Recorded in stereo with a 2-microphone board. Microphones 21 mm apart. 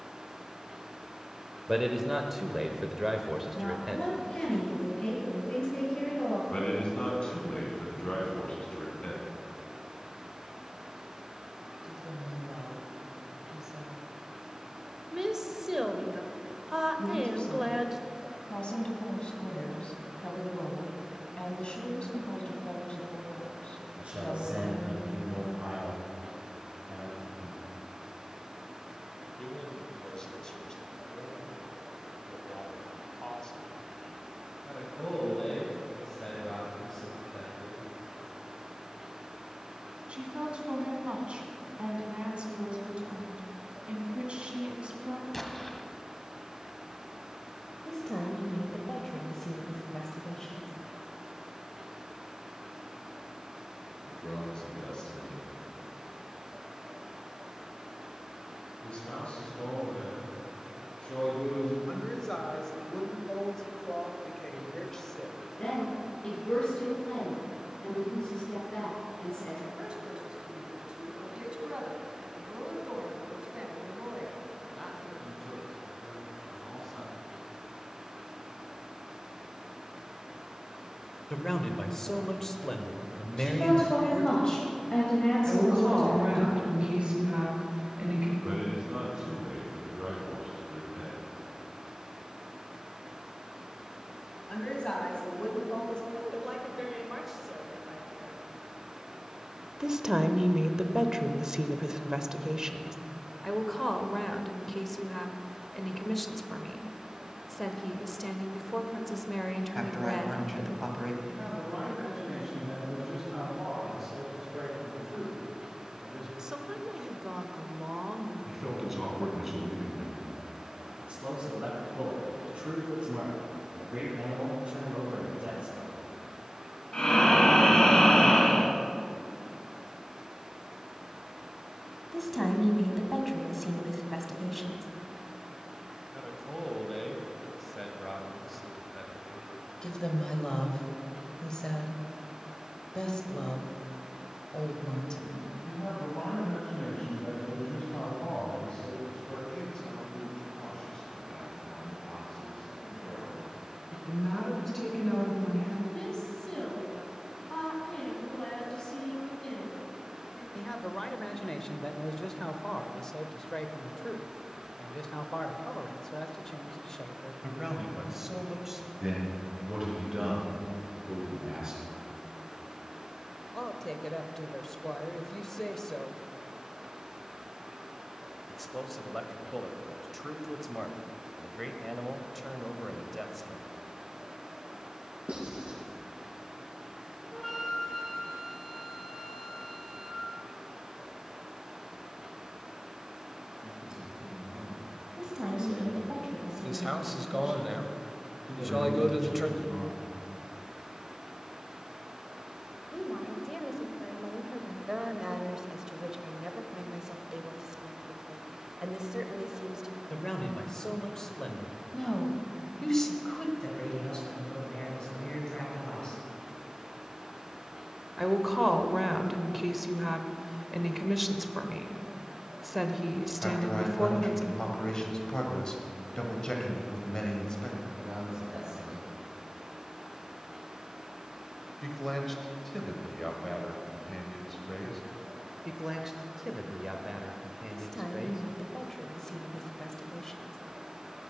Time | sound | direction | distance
1.7 | a man speaking | 10° right (ahead or behind) | 0.9 m
3.5 | a woman speaking | 55° left (ahead or behind) | 6.5 m
6.5 | a man speaking | 65° left (ahead or behind) | 4 m
11.8 | a woman speaking | 25° right (ahead or behind) | 2.0 m
15.1 | a woman speaking | 20° right (ahead or behind) | 1.1 m
17.0 | a woman speaking | 60° left (ahead or behind) | 2.5 m
24.0 | a man speaking | 75° right (ahead or behind) | 4 m
29.4 | a man speaking | 40° left (ahead or behind) | 2.5 m
34.6 | a man speaking | 30° left (ahead or behind) | 2.5 m
40.1 | a woman speaking | 70° right (ahead or behind) | 2.5 m
45.3 | an explosion | 10° left (ahead or behind) | 1.2 m
47.8 | a woman speaking | 30° left (ahead or behind) | 1.3 m
54.0 | a man speaking | 40° left (ahead or behind) | 4.5 m
58.8 | a man speaking | 75° left (ahead or behind) | 5.5 m
61.9 | a woman speaking | 30° left (ahead or behind) | 1.9 m
65.6 | a woman speaking | 60° left (ahead or behind) | 6 m
69.8 | a woman speaking | 55° right (ahead or behind) | 2.5 m
74.7 | a man speaking | 15° left (ahead or behind) | 2.5 m
81.3 | a man speaking | 25° left (ahead or behind) | 1.2 m
83.4 | a woman speaking | 45° left (ahead or behind) | 2 m
85.4 | a woman speaking | 75° right (ahead or behind) | 5.5 m
88.4 | a man speaking | 50° right (ahead or behind) | 3 m
94.5 | a woman speaking | 60° left (ahead or behind) | 3 m
96.2 | a woman speaking | 10° right (ahead or behind) | 1.5 m
99.8 | a woman speaking | 30° right (ahead or behind) | 0.9 m
103.4 | a woman speaking | 10° left (ahead or behind) | 1.0 m
109.8 | a man speaking | centre (ahead or behind) | 1.8 m
111.2 | a man speaking | 5° right (ahead or behind) | 5.5 m
116.4 | a woman speaking | 30° right (ahead or behind) | 1.1 m
118.5 | a man speaking | 10° right (ahead or behind) | 3 m
121.0 | a man speaking | 70° right (ahead or behind) | 3.5 m
126.9 | breathing | 50° left (ahead or behind) | 2.5 m
132.1 | a woman speaking | 5° right (ahead or behind) | 1.9 m
136.1 | a man speaking | 5° left (ahead or behind) | 1.8 m
139.8 | a woman speaking | 45° left (ahead or behind) | 1.6 m
145.7 | a man speaking | 65° left (ahead or behind) | 2.5 m
149.5 | a man speaking | 40° left (ahead or behind) | 6 m
153.9 | a woman speaking | 20° left (ahead or behind) | 3 m
155.9 | a woman speaking | 40° left (ahead or behind) | 3 m
160.5 | a man speaking | 30° left (ahead or behind) | 0.9 m
167.4 | a man speaking | 15° right (ahead or behind) | 1.8 m
169.0 | a man speaking | 40° right (ahead or behind) | 5.5 m
173.5 | a woman speaking | 25° left (ahead or behind) | 1.0 m
178.5 | a man speaking | 10° left (ahead or behind) | 1.2 m
185.3 | writing | 75° right (ahead or behind) | 5 m
187.3 | a flute | 5° left (ahead or behind) | 4.5 m
193.6 | a man speaking | 40° right (ahead or behind) | 4 m
195.2 | a woman speaking | 30° right (ahead or behind) | 1.7 m
196.6 | a man speaking | 10° right (ahead or behind) | 1.2 m
198.5 | a man speaking | 15° left (ahead or behind) | 3.5 m
202.9 | a woman speaking | centre (ahead or behind) | 1.2 m
204.9 | a woman speaking | 25° right (ahead or behind) | 1.2 m
210.1 | a man speaking | 30° left (ahead or behind) | 1.4 m
211.9 | a woman speaking | 25° left (ahead or behind) | 1.6 m
213.6 | a man speaking | 50° left (ahead or behind) | 6 m
218.2 | a woman speaking | centre (ahead or behind) | 1.0 m
223.4 | a man speaking | 40° left (ahead or behind) | 2 m
227.9 | a man speaking | 60° right (ahead or behind) | 2.0 m
231.8 | a man speaking | 15° left (ahead or behind) | 1.6 m
235.7 | a man speaking | 20° right (ahead or behind) | 0.9 m
237.7 | a woman speaking | 25° left (ahead or behind) | 1.5 m